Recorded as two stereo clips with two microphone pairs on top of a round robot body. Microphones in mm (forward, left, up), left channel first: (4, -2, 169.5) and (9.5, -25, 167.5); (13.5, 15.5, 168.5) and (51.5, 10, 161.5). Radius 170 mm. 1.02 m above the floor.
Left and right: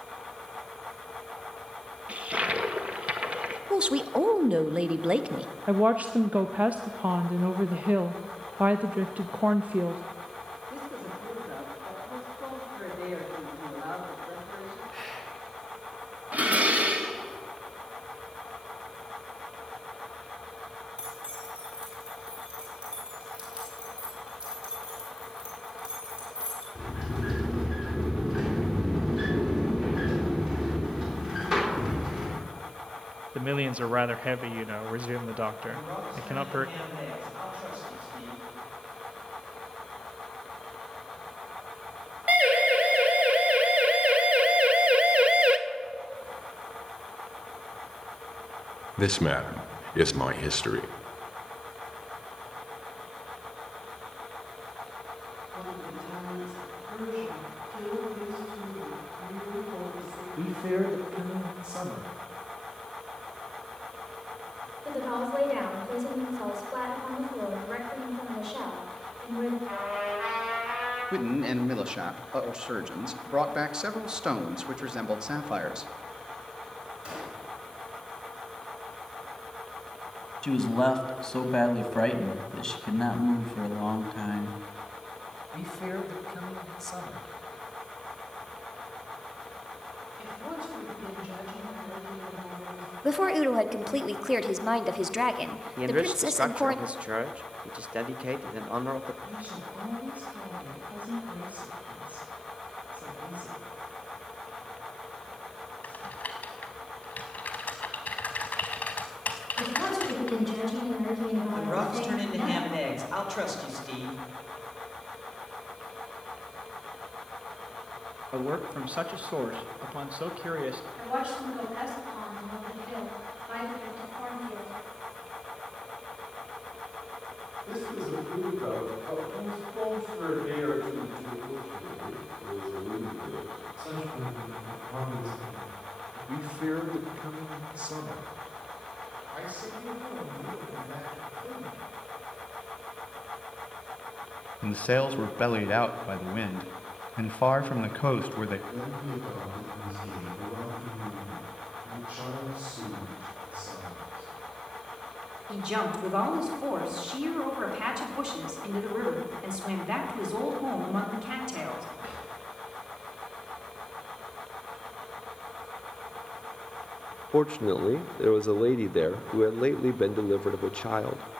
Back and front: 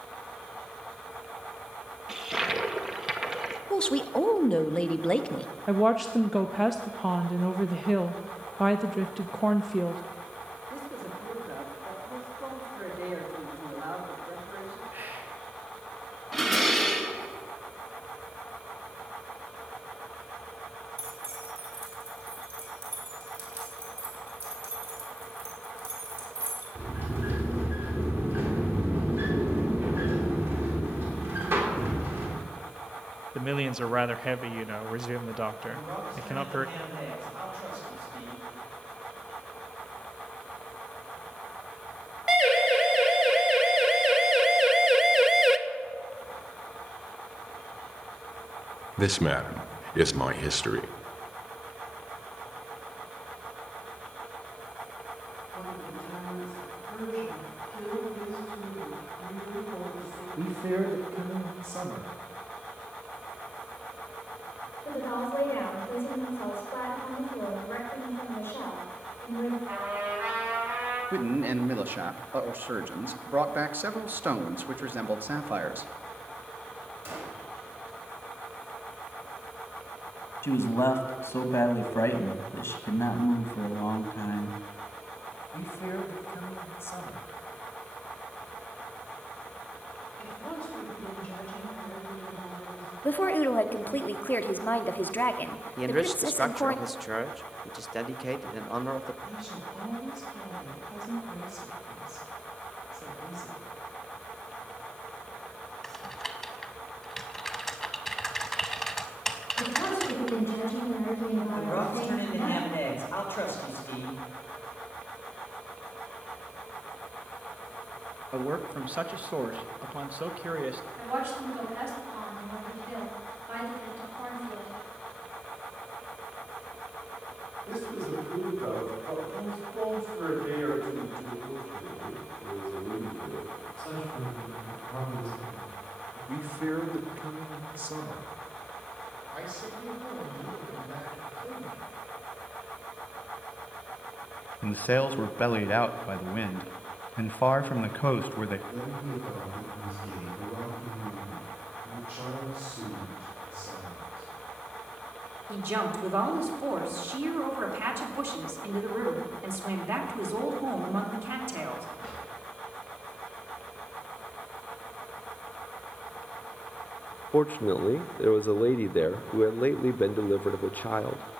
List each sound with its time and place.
2.1 s a toilet flushing: 75° right, 1.4 m
3.7 s a woman speaking: 115° right, 0.8 m
5.7 s a woman speaking: 90° right, 0.6 m
10.7 s a man speaking: 30° right, 3 m
14.9 s whispering: 20° left, 4 m
16.3 s dishes clattering: 95° right, 1.2 m
21.0 s keys jangling: 25° right, 4 m
26.8 s a sliding door: 10° right, 4 m
33.4 s a man speaking: 70° right, 0.5 m
35.7 s a man speaking: 30° right, 6.5 m
42.3 s a siren: 75° right, 2.5 m; by 45.6 s 70° right, 1.0 m
49.0 s a man speaking: 55° left, 0.8 m
55.5 s a woman speaking: 110° right, 7 m
60.4 s a man speaking: 20° right, 1.5 m
64.8 s a woman speaking: 150° right, 3.5 m
69.7 s a trumpet: 25° right, 7 m
71.1 s a man speaking: 25° right, 1.1 m
77.0 s a gunshot: 25° right, 3.5 m
80.4 s a man speaking: straight behind, 1.4 m
85.5 s a man speaking: 170° right, 1.8 m
90.2 s a woman speaking: 120° right, 5 m
93.0 s a woman speaking: 145° right, 1.1 m
95.8 s a man speaking: 80° right, 0.9 m
99.2 s a woman speaking: 80° right, 3 m
105.8 s typing on a keyboard: 95° left, 0.6 m
109.6 s a woman speaking: 160° right, 6 m
111.5 s a man speaking: 150° right, 3 m
118.3 s a man speaking: 50° right, 1.1 m
121.0 s a woman speaking: 30° right, 7 m
127.7 s a man speaking: 20° right, 5.5 m
131.4 s a man speaking: 15° left, 9 m
133.8 s a man speaking: 120° right, 8 m
136.3 s a man speaking: 40° right, 2.5 m
139.3 s a man speaking: 65° right, 4 m
144.6 s a man speaking: 125° left, 0.6 m
148.7 s a man speaking: 45° right, 3.5 m
155.5 s a woman speaking: 20° right, 3 m
162.0 s a drawer: 75° right, 6 m
167.3 s a man speaking: 130° left, 0.6 m